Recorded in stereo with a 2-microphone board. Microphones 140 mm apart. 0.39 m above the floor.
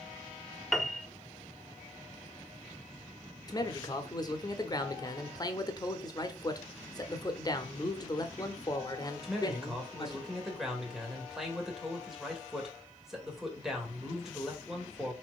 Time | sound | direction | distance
0.7 | a piano | centre (ahead or behind) | 0.8 m
3.5 | a man speaking | 30° left (ahead or behind) | 0.9 m
9.2 | a man speaking | centre (ahead or behind) | 1.8 m